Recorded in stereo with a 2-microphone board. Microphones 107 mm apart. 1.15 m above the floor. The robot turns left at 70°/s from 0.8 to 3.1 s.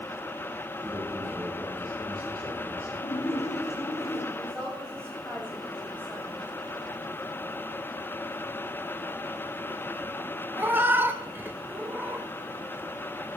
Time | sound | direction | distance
0.8 | a man speaking | 155° right | 3 m
3.0 | a splash | 85° left | 1.9 m
4.4 | a woman speaking | 10° left (ahead or behind) | 8 m
10.6 | a cat meowing | 20° right (ahead or behind) | 0.9 m